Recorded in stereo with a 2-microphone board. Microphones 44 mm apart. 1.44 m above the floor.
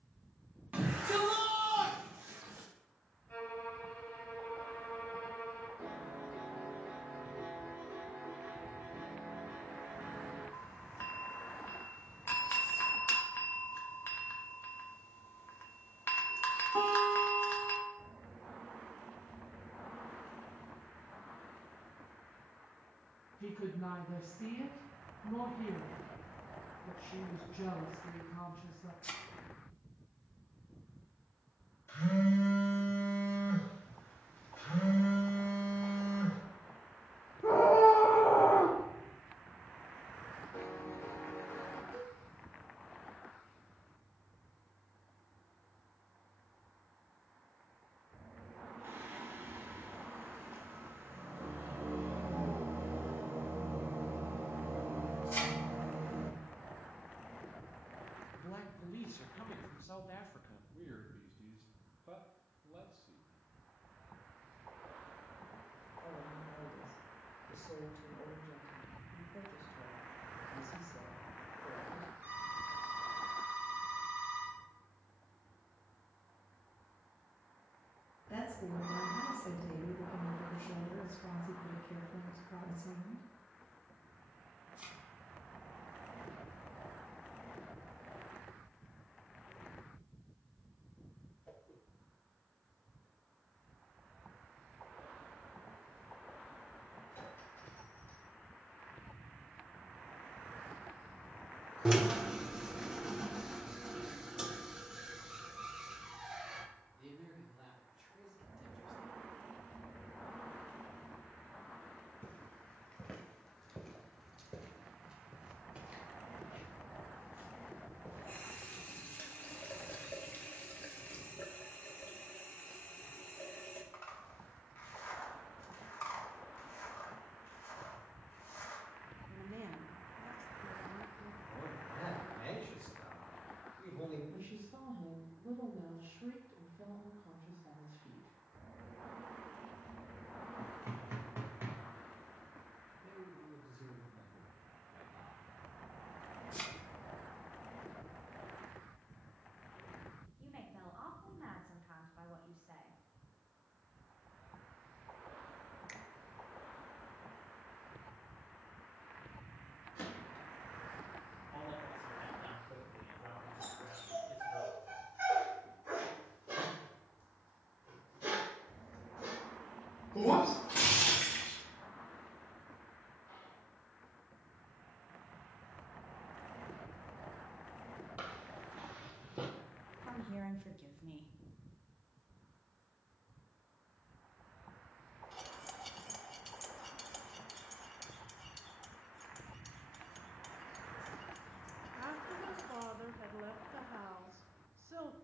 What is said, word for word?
He could neither see it nor hear it, but she was jealously conscious of it. Police are coming from South Africa. Weird beasties, but let's see. Owen Aldous, the soul to an old gentleman who purchased her, as he said, for a visit. That's the old farmhouse, said Davy, looking over her shoulder as Flossie put it carefully into Polly's hand. When she saw him, little Nell shrieked and fell unconscious at his feet. Maybe you deserve better, my pop. You make Nell awfully mad sometimes by what you say. I'll let Elsie nap down quickly and drop into the ground and kiss her off. What? Come here and forgive me. After his father had left the house, Silky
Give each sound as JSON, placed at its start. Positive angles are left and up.
{"t": 0.7, "sound": "a shout", "side_deg": -40, "distance_m": 2.5}
{"t": 3.3, "sound": "a violin", "side_deg": 60, "distance_m": 3.0}
{"t": 5.8, "sound": "a piano", "side_deg": -75, "distance_m": 2.0}
{"t": 10.5, "sound": "a doorbell", "side_deg": 65, "distance_m": 0.8}
{"t": 16.8, "sound": "a guitar", "side_deg": -50, "distance_m": 1.9}
{"t": 23.4, "sound": "a woman speaking", "side_deg": 45, "distance_m": 1.3}
{"t": 29.0, "sound": "a thud", "side_deg": 30, "distance_m": 0.9}
{"t": 31.9, "sound": "a phone buzzing", "side_deg": 70, "distance_m": 2.5}
{"t": 37.4, "sound": "a scream", "side_deg": 65, "distance_m": 0.8}
{"t": 40.5, "sound": "a piano", "side_deg": 75, "distance_m": 0.8}
{"t": 41.9, "sound": "a cowbell", "side_deg": -75, "distance_m": 3.0}
{"t": 48.8, "sound": "singing", "side_deg": -60, "distance_m": 0.6}
{"t": 55.3, "sound": "a thud", "side_deg": 60, "distance_m": 1.8}
{"t": 58.3, "sound": "a man speaking", "side_deg": 65, "distance_m": 0.8}
{"t": 60.7, "sound": "a man speaking", "side_deg": -35, "distance_m": 0.7}
{"t": 66.0, "sound": "a woman speaking", "side_deg": 75, "distance_m": 1.2}
{"t": 72.2, "sound": "a phone ringing", "side_deg": -75, "distance_m": 3.5}
{"t": 78.3, "sound": "a woman speaking", "side_deg": 60, "distance_m": 1.7}
{"t": 84.8, "sound": "a thud", "side_deg": -35, "distance_m": 1.7}
{"t": 91.5, "sound": "a whoosh", "side_deg": 25, "distance_m": 0.8}
{"t": 97.2, "sound": "a clink", "side_deg": 70, "distance_m": 2.5}
{"t": 101.8, "sound": "a drill", "side_deg": -15, "distance_m": 0.6}
{"t": 107.0, "sound": "a man speaking", "side_deg": -20, "distance_m": 1.6}
{"t": 112.2, "sound": "footsteps", "side_deg": 35, "distance_m": 1.9}
{"t": 118.3, "sound": "a running tap", "side_deg": 45, "distance_m": 0.9}
{"t": 123.9, "sound": "a zipper", "side_deg": 65, "distance_m": 1.0}
{"t": 129.3, "sound": "a woman speaking", "side_deg": -75, "distance_m": 0.8}
{"t": 131.5, "sound": "a man speaking", "side_deg": 40, "distance_m": 2.0}
{"t": 134.3, "sound": "a woman speaking", "side_deg": -75, "distance_m": 2.5}
{"t": 140.6, "sound": "knocking", "side_deg": -75, "distance_m": 1.1}
{"t": 143.0, "sound": "a man speaking", "side_deg": -60, "distance_m": 1.1}
{"t": 146.5, "sound": "a thud", "side_deg": 25, "distance_m": 0.7}
{"t": 150.4, "sound": "a woman speaking", "side_deg": -30, "distance_m": 1.3}
{"t": 155.9, "sound": "a finger snap", "side_deg": -10, "distance_m": 0.6}
{"t": 160.0, "sound": "a gunshot", "side_deg": 50, "distance_m": 1.0}
{"t": 161.5, "sound": "a man speaking", "side_deg": -65, "distance_m": 3.5}
{"t": 163.6, "sound": "a dog barking", "side_deg": -55, "distance_m": 1.8}
{"t": 170.2, "sound": "breaking glass", "side_deg": 50, "distance_m": 1.7}
{"t": 173.3, "sound": "whispering", "side_deg": 55, "distance_m": 0.8}
{"t": 178.2, "sound": "footsteps", "side_deg": -40, "distance_m": 2.0}
{"t": 180.0, "sound": "a woman speaking", "side_deg": -25, "distance_m": 0.8}
{"t": 185.3, "sound": "cutlery clinking", "side_deg": 5, "distance_m": 0.6}
{"t": 192.0, "sound": "a woman speaking", "side_deg": -75, "distance_m": 0.5}